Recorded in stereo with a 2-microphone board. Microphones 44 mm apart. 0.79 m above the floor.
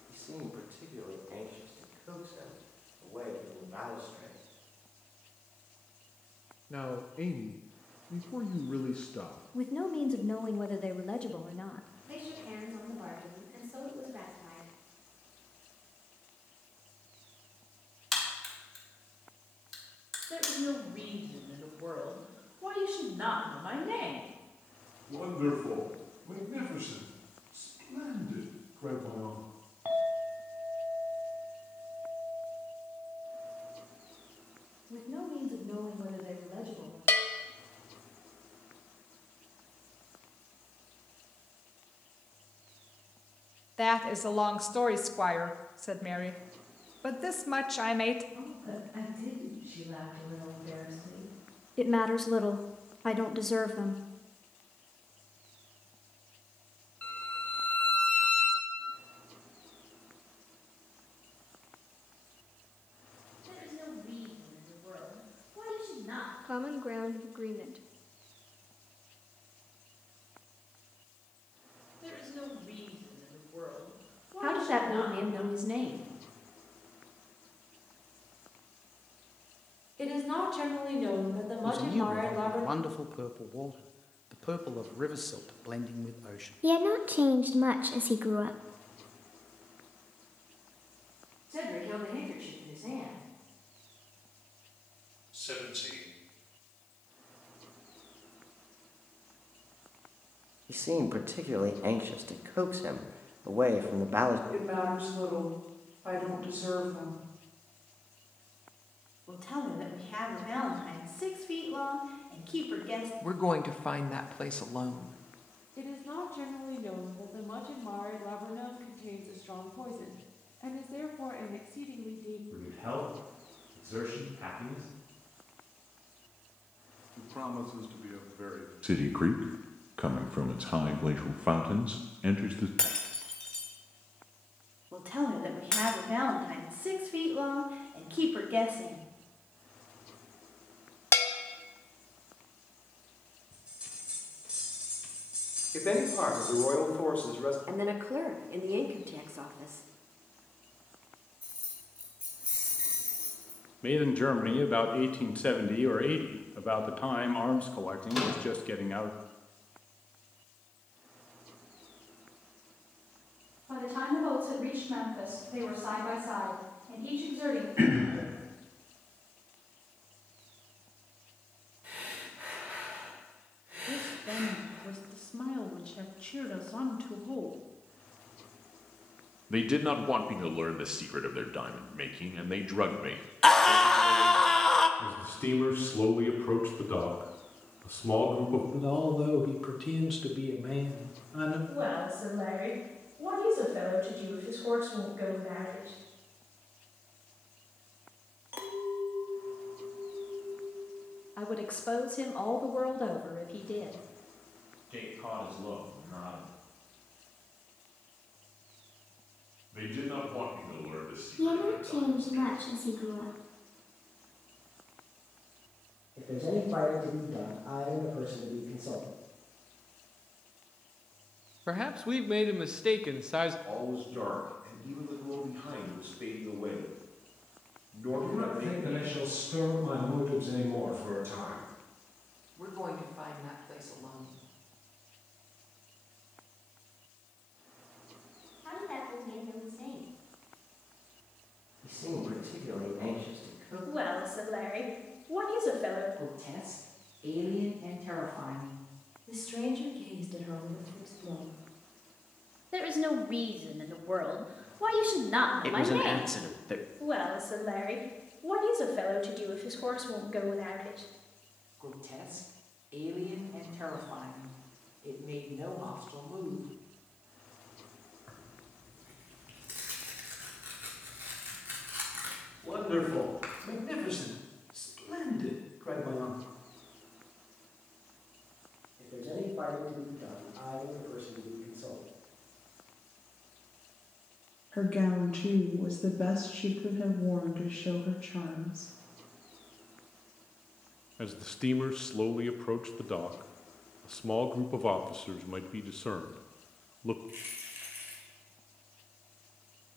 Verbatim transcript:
He seemed particularly anxious to coax them away from the balustrade. Now, Amy, before you really stop. With no means of knowing whether they were legible or not. They shook hands on the bargain, and so it was ratified. There is no reason in the world why you should not know my name. Wonderful, magnificent, splendid, cried my uncle. With no means of knowing whether they were legible. That is a long story, Squire, said Mary. But this much I may... Oh, but I didn't, she laughed a little embarrassedly. It matters little. I don't deserve them. There is no reason in the world why you should not. Common ground of agreement. There is no reason in the world. How does that old man know his name? It is not generally known that the much admired Robert... wonderful purple water, the purple of river silt blending with ocean. He had not changed much as he grew up. Cedric held a handkerchief in his hand. Seventeen. He seemed particularly anxious to coax him away from the balustrade. It matters little. I don't deserve them. We'll tell her that we have a valentine six feet long and keep her guessing. We're going to find that place alone. It is not generally known that the much admired laburnum contains a strong poison, and is therefore an exceedingly dangerous. For good health, exertion, happiness. It promises to be a very... City Creek, coming from its high glacial fountains, enters the... We'll tell her that we have a valentine six feet long and keep her guessing. If any part of the royal forces rest... And then a clerk in the income tax office. Made in Germany about eighteen seventy or eighty, about the time arms collecting was just getting out. By the time the boats had reached Memphis, they were side by side, and each exerting... This then was the smile which had cheered us on to hope. They did not want me to learn the secret of their diamond making, and they drugged me. As the steamer slowly approached the dock, a small group of... And although he pretends to be a man, I know... Well, said Larry, what is a fellow to do if his horse won't go without it? I would expose him all the world over if he did. Jake caught his look and nodded. They did not want me to learn the secret. He had not changed much as he grew up. If there's any fighting to be done, I am the person to be consulted. Perhaps we've made a mistake in size. All was dark, and even the glow behind was fading away. Nor do not think that I shall stir my motives any more for a time. We're going to find that place alone. How did that old man know his name? He seemed particularly anxious to cook. Well, said Larry, what is a fellow? Grotesque, alien, and terrifying. The stranger gazed at her with a fixed look. There is no reason in the world why you should not know my name. It was an accident. That... Well, said Larry, what is a fellow to do if his horse won't go without it? Grotesque, alien, and terrifying. It made no hostile move. Wonderful, magnificent, splendid, cried my uncle. If there's any fighting to be done, I am the person to be consulted. Her gown, too, was the best she could have worn to show her charms. As the steamer slowly approached the dock, a small group of officers might be discerned. Look.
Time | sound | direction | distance
0.1 | a man speaking | 45° right (ahead or behind) | 1.4 m
6.7 | a man speaking | 25° left (ahead or behind) | 0.5 m
9.5 | a woman speaking | 25° left (ahead or behind) | 0.8 m
12.1 | a woman speaking | 40° right (ahead or behind) | 2.5 m
18.1 | a crack | 5° left (ahead or behind) | 2.5 m
20.3 | a woman speaking | 25° right (ahead or behind) | 2.5 m
25.1 | a man speaking | 80° right | 5 m
29.9 | a clink | 55° right (ahead or behind) | 0.9 m
34.9 | a woman speaking | 30° right (ahead or behind) | 3.5 m
37.1 | a bell | 50° left (ahead or behind) | 0.8 m
43.8 | a woman speaking | 5° left (ahead or behind) | 0.6 m
48.3 | a woman speaking | 65° right (ahead or behind) | 4.5 m
51.8 | a woman speaking | 10° left (ahead or behind) | 0.6 m
57.0 | a violin | 40° left (ahead or behind) | 0.9 m
63.5 | a woman speaking | 45° right (ahead or behind) | 2.5 m
66.4 | a woman speaking | 25° right (ahead or behind) | 0.7 m
72.0 | a woman speaking | 5° left (ahead or behind) | 3 m
74.4 | a woman speaking | 20° right (ahead or behind) | 1.3 m
80.0 | a woman speaking | centre (ahead or behind) | 2 m
81.6 | a man speaking | 5° left (ahead or behind) | 0.6 m
86.6 | a woman speaking | 40° right (ahead or behind) | 0.5 m
91.5 | a woman speaking | 50° right (ahead or behind) | 2 m
95.3 | a man speaking | centre (ahead or behind) | 1.6 m
100.7 | a man speaking | 60° right (ahead or behind) | 0.7 m
104.5 | a woman speaking | 45° right (ahead or behind) | 4 m
109.3 | a woman speaking | 15° left (ahead or behind) | 2 m
113.2 | a woman speaking | 25° left (ahead or behind) | 0.6 m
115.8 | a woman speaking | 60° left (ahead or behind) | 1.1 m
122.5 | a man speaking | 80° right | 4 m
127.2 | a man speaking | 30° right (ahead or behind) | 1.2 m
128.8 | a man speaking | 25° right (ahead or behind) | 0.5 m
132.8 | breaking glass | 15° left (ahead or behind) | 1.2 m
134.9 | a woman speaking | 35° right (ahead or behind) | 1.5 m
141.1 | a bell | 65° left (ahead or behind) | 0.6 m
143.5 | a bell | 25° right (ahead or behind) | 1.7 m
145.7 | a man speaking | 30° left (ahead or behind) | 1.5 m
147.7 | a woman speaking | 65° right (ahead or behind) | 1.0 m
151.4 | keys jangling | 30° right (ahead or behind) | 2.0 m
153.8 | a man speaking | 30° left (ahead or behind) | 0.7 m
158.1 | a microwave | 5° right (ahead or behind) | 1.7 m
163.7 | a woman speaking | 60° right (ahead or behind) | 4.5 m
167.8 | throat clearing | 80° right | 4.5 m
171.8 | breathing | 40° right (ahead or behind) | 1.9 m
173.9 | a woman speaking | 25° left (ahead or behind) | 1.1 m
179.5 | a man speaking | 15° right (ahead or behind) | 0.7 m
183.4 | a scream | 10° left (ahead or behind) | 0.7 m
185.0 | a man speaking | 55° left (ahead or behind) | 1.7 m
188.7 | a man speaking | 5° left (ahead or behind) | 1.2 m
191.7 | a woman speaking | 70° right (ahead or behind) | 3 m
198.5 | a clink | 50° right (ahead or behind) | 0.8 m
201.4 | a woman speaking | 35° left (ahead or behind) | 1.1 m
204.9 | a man speaking | 30° right (ahead or behind) | 4 m
209.7 | a man speaking | 80° right | 4.5 m
211.4 | a woman speaking | 50° left (ahead or behind) | 1.8 m
216.2 | a man speaking | 50° right (ahead or behind) | 3 m
221.7 | a man speaking | 15° right (ahead or behind) | 0.5 m
223.7 | a man speaking | 40° right (ahead or behind) | 3 m
228.1 | a man speaking | 70° right (ahead or behind) | 5 m
232.6 | a woman speaking | 20° right (ahead or behind) | 2 m
238.6 | a woman speaking | 25° left (ahead or behind) | 3 m
241.8 | a man speaking | 80° right | 5 m
243.9 | a woman speaking | 15° right (ahead or behind) | 2 m
246.2 | a woman speaking | 70° right (ahead or behind) | 3 m
249.3 | a woman speaking | 5° left (ahead or behind) | 2.5 m
252.7 | a woman speaking | 30° right (ahead or behind) | 1.1 m
255.6 | a man speaking | 10° left (ahead or behind) | 0.8 m
257.0 | a woman speaking | 5° right (ahead or behind) | 1.7 m
261.8 | a woman speaking | 45° right (ahead or behind) | 2.0 m
268.3 | tearing paper | 50° right (ahead or behind) | 1.5 m
272.6 | a man speaking | 10° left (ahead or behind) | 3.5 m
279.0 | a man speaking | 55° right (ahead or behind) | 4.5 m
284.7 | a woman speaking | 20° left (ahead or behind) | 1.0 m
291.2 | a man speaking | 15° left (ahead or behind) | 0.5 m
297.3 | keys jangling | 55° right (ahead or behind) | 1.8 m